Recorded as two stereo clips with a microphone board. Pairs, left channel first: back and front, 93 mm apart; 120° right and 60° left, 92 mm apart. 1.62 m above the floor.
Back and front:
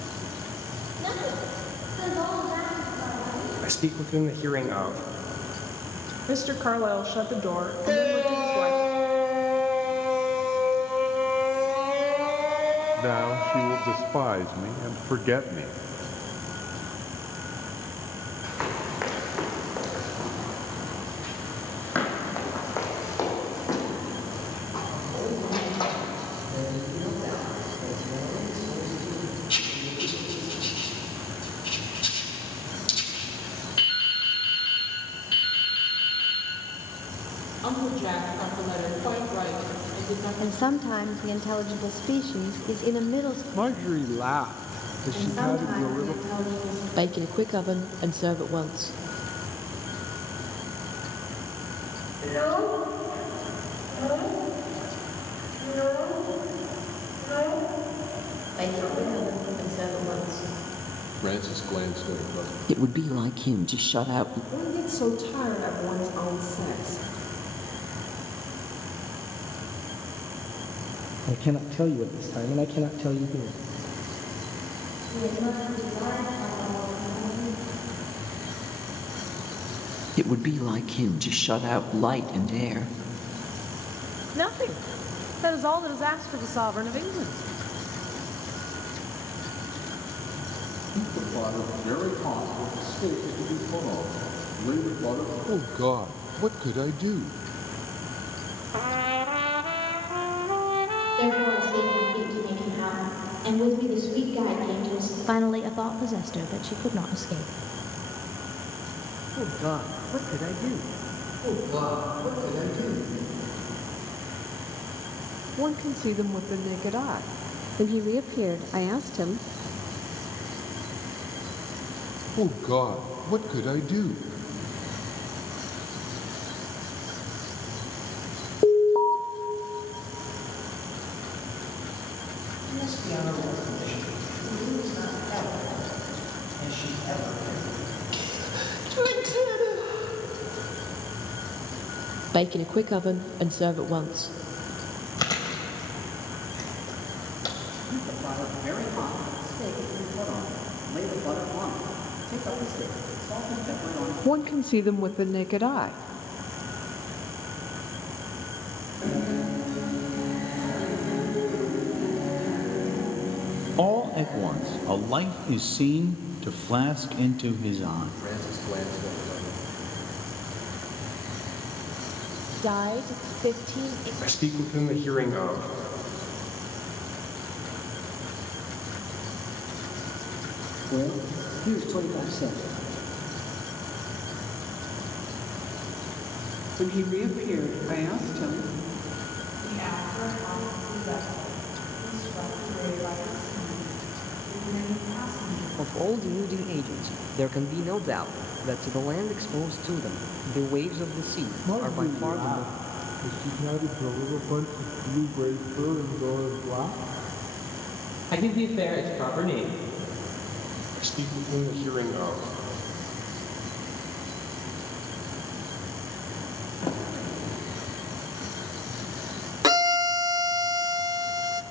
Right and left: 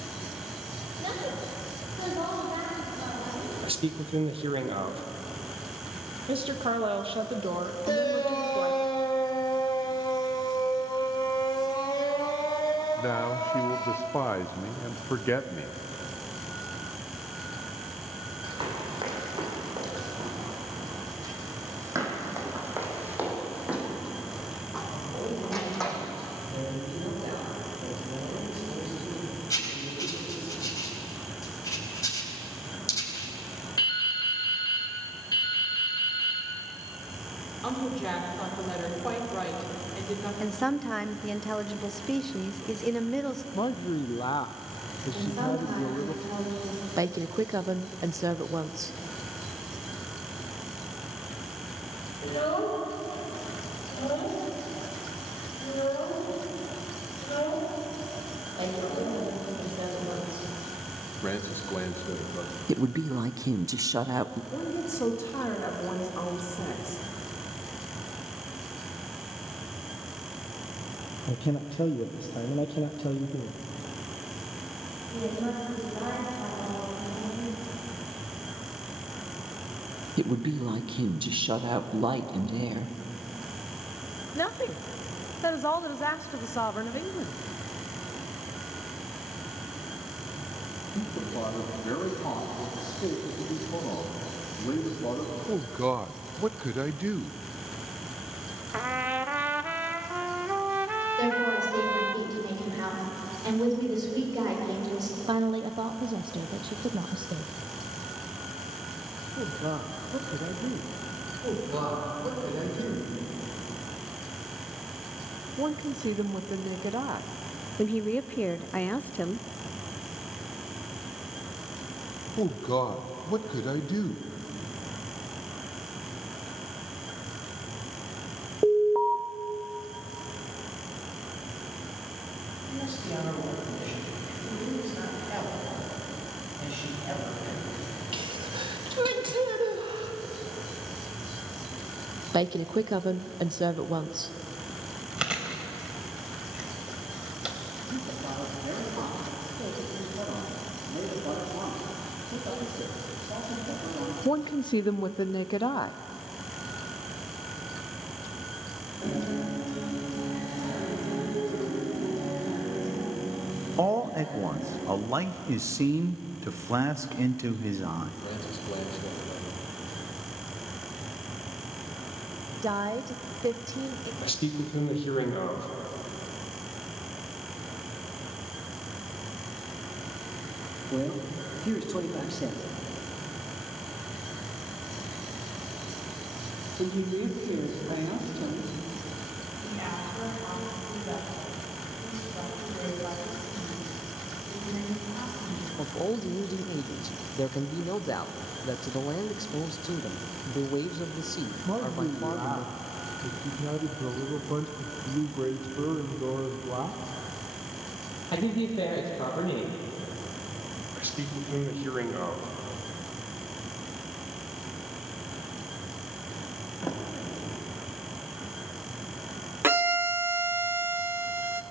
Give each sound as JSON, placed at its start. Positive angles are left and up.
{"t": 1.0, "sound": "a woman speaking", "azimuth_deg": 30, "distance_m": 2.5}
{"t": 3.6, "sound": "a man speaking", "azimuth_deg": 60, "distance_m": 1.4}
{"t": 6.3, "sound": "a woman speaking", "azimuth_deg": 55, "distance_m": 1.8}
{"t": 7.9, "sound": "a shout", "azimuth_deg": -80, "distance_m": 2.5}
{"t": 13.0, "sound": "a man speaking", "azimuth_deg": -60, "distance_m": 0.7}
{"t": 18.4, "sound": "running footsteps", "azimuth_deg": 80, "distance_m": 4.5}
{"t": 24.9, "sound": "a man speaking", "azimuth_deg": 55, "distance_m": 9.0}
{"t": 29.5, "sound": "writing", "azimuth_deg": -170, "distance_m": 4.5}
{"t": 33.8, "sound": "dripping", "azimuth_deg": -160, "distance_m": 3.5}
{"t": 37.6, "sound": "a woman speaking", "azimuth_deg": 155, "distance_m": 5.0}
{"t": 40.4, "sound": "a woman speaking", "azimuth_deg": 155, "distance_m": 0.9}
{"t": 43.5, "sound": "a man speaking", "azimuth_deg": -90, "distance_m": 0.6}
{"t": 45.1, "sound": "a woman speaking", "azimuth_deg": 85, "distance_m": 6.5}
{"t": 47.0, "sound": "a woman speaking", "azimuth_deg": 15, "distance_m": 0.7}
{"t": 52.2, "sound": "a child speaking", "azimuth_deg": -125, "distance_m": 4.5}
{"t": 58.6, "sound": "a woman speaking", "azimuth_deg": 80, "distance_m": 6.5}
{"t": 61.2, "sound": "a man speaking", "azimuth_deg": 175, "distance_m": 2.0}
{"t": 62.7, "sound": "a woman speaking", "azimuth_deg": 15, "distance_m": 0.7}
{"t": 64.5, "sound": "a woman speaking", "azimuth_deg": 180, "distance_m": 3.0}
{"t": 71.3, "sound": "a man speaking", "azimuth_deg": -105, "distance_m": 1.0}
{"t": 75.1, "sound": "a woman speaking", "azimuth_deg": 130, "distance_m": 9.5}
{"t": 80.2, "sound": "a woman speaking", "azimuth_deg": 85, "distance_m": 1.2}
{"t": 84.3, "sound": "a woman speaking", "azimuth_deg": -60, "distance_m": 0.8}
{"t": 91.0, "sound": "a man speaking", "azimuth_deg": -165, "distance_m": 2.5}
{"t": 95.5, "sound": "a man speaking", "azimuth_deg": -15, "distance_m": 0.6}
{"t": 98.7, "sound": "a trumpet", "azimuth_deg": -10, "distance_m": 0.8}
{"t": 101.2, "sound": "a woman speaking", "azimuth_deg": 15, "distance_m": 7.0}
{"t": 105.3, "sound": "a woman speaking", "azimuth_deg": 90, "distance_m": 0.8}
{"t": 109.4, "sound": "a man speaking", "azimuth_deg": 85, "distance_m": 1.3}
{"t": 111.4, "sound": "a man speaking", "azimuth_deg": 25, "distance_m": 5.0}
{"t": 115.6, "sound": "a woman speaking", "azimuth_deg": 30, "distance_m": 0.8}
{"t": 117.8, "sound": "a woman speaking", "azimuth_deg": -45, "distance_m": 0.5}
{"t": 122.4, "sound": "a man speaking", "azimuth_deg": -155, "distance_m": 1.1}
{"t": 128.6, "sound": "an alarm", "azimuth_deg": 150, "distance_m": 1.2}
{"t": 132.7, "sound": "a man speaking", "azimuth_deg": 130, "distance_m": 9.5}
{"t": 138.1, "sound": "a sneeze", "azimuth_deg": 35, "distance_m": 1.5}
{"t": 142.3, "sound": "a woman speaking", "azimuth_deg": 25, "distance_m": 0.7}
{"t": 145.2, "sound": "chewing", "azimuth_deg": 140, "distance_m": 3.0}
{"t": 147.9, "sound": "a man speaking", "azimuth_deg": 85, "distance_m": 3.5}
{"t": 154.2, "sound": "a woman speaking", "azimuth_deg": -155, "distance_m": 0.6}
{"t": 159.0, "sound": "a guitar", "azimuth_deg": 105, "distance_m": 7.0}
{"t": 163.8, "sound": "a man speaking", "azimuth_deg": 5, "distance_m": 1.1}
{"t": 168.2, "sound": "a man speaking", "azimuth_deg": -125, "distance_m": 3.5}
{"t": 172.6, "sound": "a woman speaking", "azimuth_deg": 15, "distance_m": 0.9}
{"t": 174.2, "sound": "a man speaking", "azimuth_deg": -115, "distance_m": 2.0}
{"t": 180.9, "sound": "a man speaking", "azimuth_deg": 150, "distance_m": 3.0}
{"t": 186.8, "sound": "a woman speaking", "azimuth_deg": 85, "distance_m": 3.5}
{"t": 189.6, "sound": "a woman speaking", "azimuth_deg": 120, "distance_m": 9.0}
{"t": 195.8, "sound": "a man speaking", "azimuth_deg": -70, "distance_m": 1.1}
{"t": 201.7, "sound": "a man speaking", "azimuth_deg": 0, "distance_m": 1.3}
{"t": 208.3, "sound": "a man speaking", "azimuth_deg": -145, "distance_m": 2.5}
{"t": 210.9, "sound": "a man speaking", "azimuth_deg": -10, "distance_m": 2.0}
{"t": 216.8, "sound": "a sliding door", "azimuth_deg": 175, "distance_m": 2.0}
{"t": 219.6, "sound": "a violin", "azimuth_deg": 10, "distance_m": 0.5}